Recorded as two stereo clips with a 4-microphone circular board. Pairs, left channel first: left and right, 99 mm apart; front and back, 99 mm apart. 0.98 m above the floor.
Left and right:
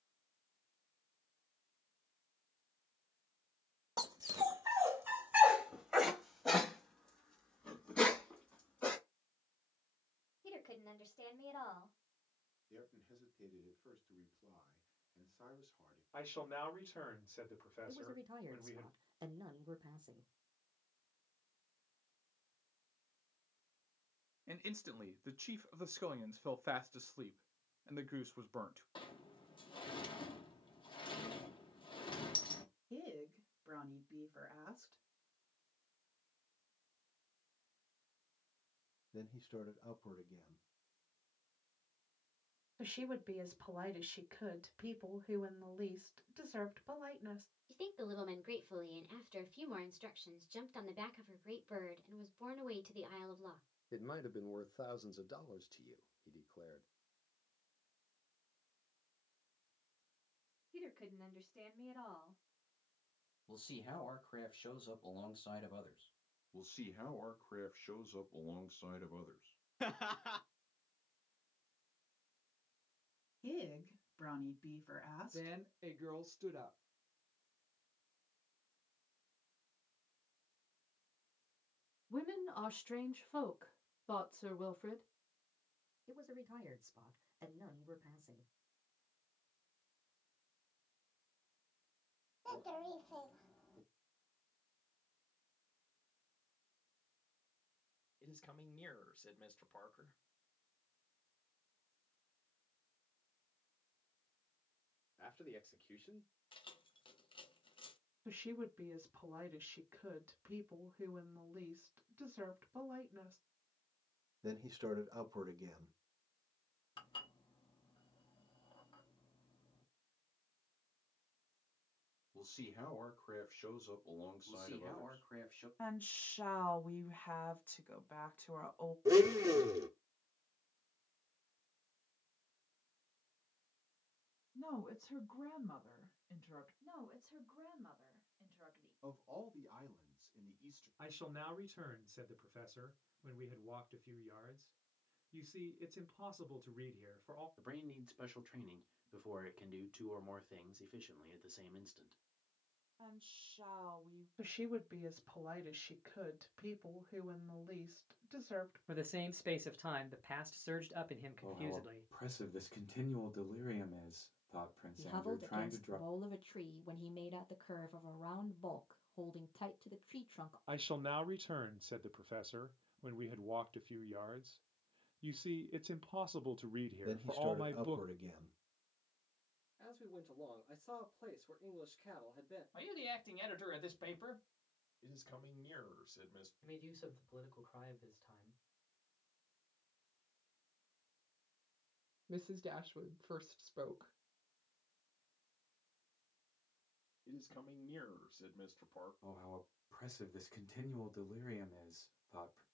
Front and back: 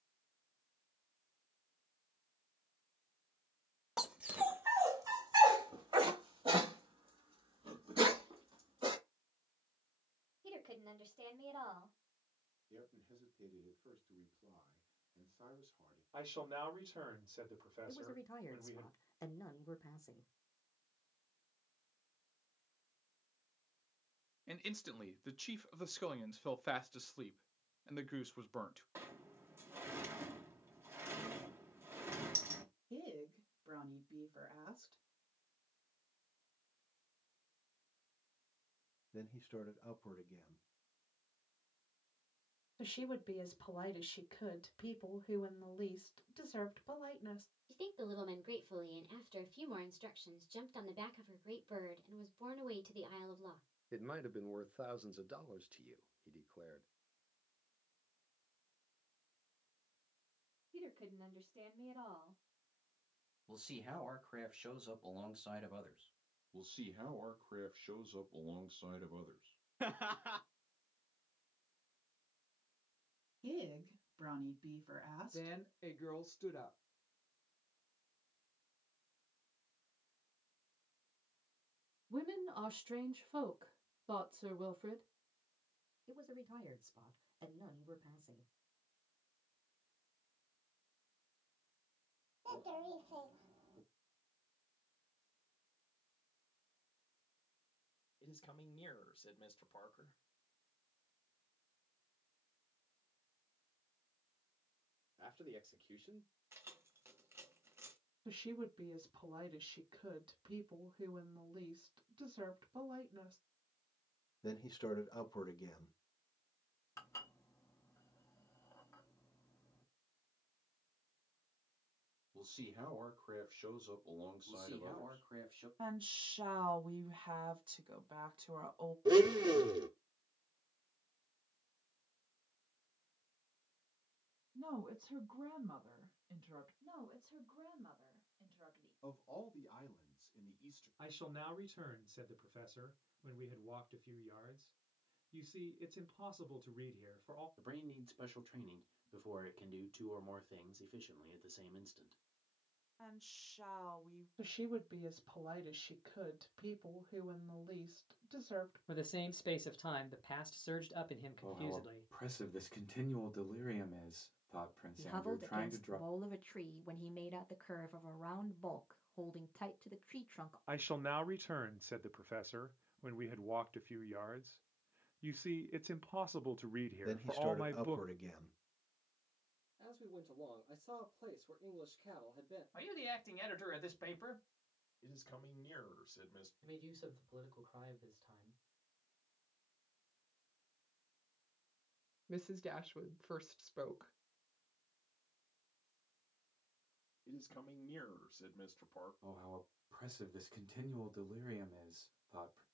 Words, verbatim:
Peter couldn't understand me at all. The captain hesitated at first to reply, and Cyrus Harding... I shall now return, said the professor. It was a retired spot, had... and none were passing. And instantly the chief of the scullions fell fast asleep, and the goose was burnt. Pig? Brownie Beaver asked. Then he started upward again. So she would be as polite as she could to people who in the least deserved politeness. She thanked the little men gratefully, and after a few more instructions, jumped on the back of her great bird and was borne away to the Isle of Loch. It might have been worth thousands of dollars to you, he declared. Peter couldn't understand me at all. We'll see how our craft shows up alongside of others. We'll see how our craft shows up alongside of others. Pig? Brownie Beaver asked. Then a girl stood up. Women are strange folk, thought Sir Wilfrid. It was a retired spot, and none were passing. The dirty thing. It is coming nearer, said Mister Parker. After the execution? So she would be as polite as she could to people who in the least deserved politeness. Then he started upward again. We'll see how our craft shows up alongside we'll see of how others. Our craft show- and shall we have to go back to our open... No, it's her grandmother, interrupted. No, it's her grandmother, interrupted he. Of all the islands in the eastern... I shall now return, said the professor, when we had walked a few yards. You see, it's impossible to read here, for all... The brain needs special training before it can do two or more things efficiently at the same instant. And shall we... So she would be as polite as she could to people who in the least deserved... For the same space of time, the past surged up in him confusedly. Oh, how oppressive this continual delirium is, thought Prince Andrew, trying to draw... He hovered against the bole of a tree when he made out the curve of a round bulk, holding tight to the tree trunk. I shall now return, said the professor, when we had walked a few yards. You see, it's impossible to read here, then for all my book... Then he started upward again. As we went along, I saw a place where English cattle had been. Are you the acting editor of this paper? It is coming nearer, said Mister I made use of the political cry of his time. Missus Dashwood first spoke. It is coming nearer, said Mister Park. Oh, how oppressive this continual delirium is, thought...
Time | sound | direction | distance
4.0 | a dog barking | 95° right | 0.9 m
10.4 | a woman speaking | 140° left | 1.8 m
12.7 | a man speaking | straight behind | 1.9 m
16.1 | a man speaking | 155° left | 2.5 m
17.9 | a man speaking | 55° right | 0.7 m
24.5 | a man speaking | 95° right | 0.6 m
28.9 | a sliding door | 115° left | 0.8 m
32.9 | a woman speaking | 165° right | 2 m
39.1 | a man speaking | 65° left | 0.6 m
42.8 | a woman speaking | 20° right | 1.4 m
47.7 | a woman speaking | 165° right | 1.8 m
53.9 | a man speaking | 110° left | 0.5 m
60.7 | a woman speaking | straight behind | 1.5 m
63.5 | a man speaking | 100° left | 1.5 m
66.5 | a man speaking | 155° left | 0.8 m
69.8 | laughter | 160° left | 0.5 m
73.4 | a woman speaking | 150° left | 3 m
75.3 | a woman speaking | 50° right | 0.8 m
82.1 | a woman speaking | 160° left | 1.3 m
86.1 | a man speaking | 155° right | 1.7 m
92.5 | a child speaking | 175° left | 1.5 m
98.2 | a man speaking | 10° left | 1.2 m
105.2 | a man speaking | 160° left | 2 m
106.5 | keys jangling | 120° left | 0.6 m
108.2 | a woman speaking | 155° right | 1.9 m
114.4 | a man speaking | 45° right | 0.9 m
117.0 | dishes clattering | 60° left | 1.0 m
122.3 | a man speaking | 140° left | 1.8 m
124.5 | a man speaking | 165° left | 2.5 m
125.8 | a woman speaking | 160° left | 0.9 m
129.1 | a blender | 145° right | 0.8 m
134.6 | a woman speaking | 145° left | 1.2 m
136.8 | a woman speaking | 165° right | 2 m
139.0 | a man speaking | 40° right | 1.2 m
141.0 | a man speaking | 150° right | 1.7 m
147.6 | a man speaking | 170° right | 1.4 m
153.0 | a woman speaking | 90° right | 0.8 m
154.4 | a woman speaking | 155° right | 1.6 m
158.9 | a man speaking | 25° right | 0.9 m
161.4 | a man speaking | 75° left | 1.1 m
165.0 | a woman speaking | 75° left | 0.7 m
170.7 | a man speaking | 115° right | 0.5 m
177.0 | a man speaking | 85° right | 0.8 m
179.8 | a man speaking | 165° left | 2.0 m
182.7 | a man speaking | 55° left | 1.6 m
185.0 | a man speaking | 45° left | 1.7 m
186.6 | a man speaking | 160° left | 2.5 m
192.3 | a woman speaking | 100° right | 0.8 m
197.3 | a man speaking | 50° left | 1.1 m
199.2 | a man speaking | 140° left | 1.5 m